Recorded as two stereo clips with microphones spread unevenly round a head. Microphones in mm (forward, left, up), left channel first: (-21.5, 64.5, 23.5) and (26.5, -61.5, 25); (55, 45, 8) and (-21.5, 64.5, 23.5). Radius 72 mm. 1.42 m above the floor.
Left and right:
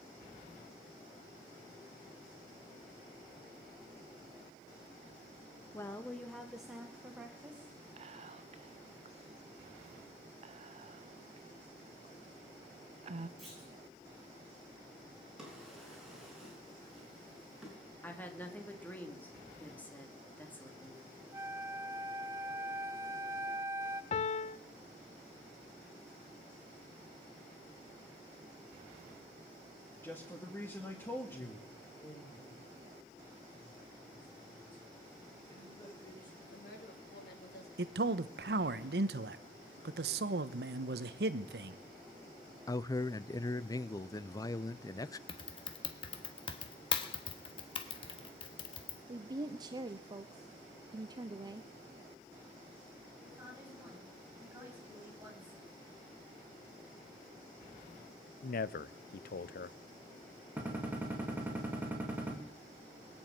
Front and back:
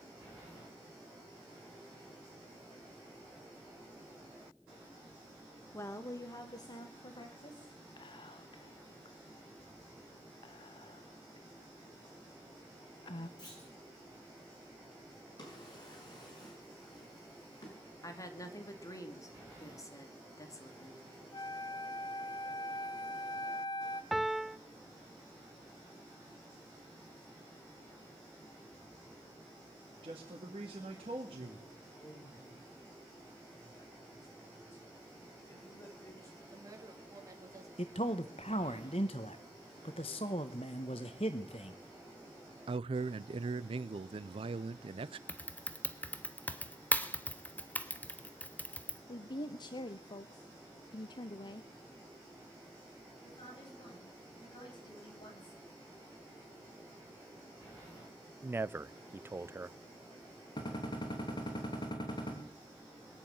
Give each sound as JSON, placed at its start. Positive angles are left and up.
{"t": 5.7, "sound": "a woman speaking", "azimuth_deg": 40, "distance_m": 0.8}
{"t": 8.0, "sound": "whispering", "azimuth_deg": -30, "distance_m": 0.7}
{"t": 13.4, "sound": "a clunk", "azimuth_deg": 20, "distance_m": 9.0}
{"t": 15.4, "sound": "a drawer", "azimuth_deg": 20, "distance_m": 6.5}
{"t": 18.0, "sound": "a woman speaking", "azimuth_deg": 35, "distance_m": 2.5}
{"t": 21.3, "sound": "a flute", "azimuth_deg": 0, "distance_m": 0.8}
{"t": 24.1, "sound": "a piano", "azimuth_deg": 75, "distance_m": 0.6}
{"t": 30.0, "sound": "a man speaking", "azimuth_deg": -175, "distance_m": 1.8}
{"t": 32.0, "sound": "a man speaking", "azimuth_deg": 35, "distance_m": 9.0}
{"t": 36.4, "sound": "a woman speaking", "azimuth_deg": 120, "distance_m": 3.0}
{"t": 37.8, "sound": "a man speaking", "azimuth_deg": -60, "distance_m": 0.9}
{"t": 42.7, "sound": "a man speaking", "azimuth_deg": 175, "distance_m": 0.6}
{"t": 45.3, "sound": "typing on a keyboard", "azimuth_deg": 60, "distance_m": 1.2}
{"t": 49.1, "sound": "a woman speaking", "azimuth_deg": -10, "distance_m": 0.7}
{"t": 53.2, "sound": "a woman speaking", "azimuth_deg": 10, "distance_m": 9.5}
{"t": 58.4, "sound": "a man speaking", "azimuth_deg": 100, "distance_m": 0.6}
{"t": 60.6, "sound": "a gunshot", "azimuth_deg": 10, "distance_m": 3.0}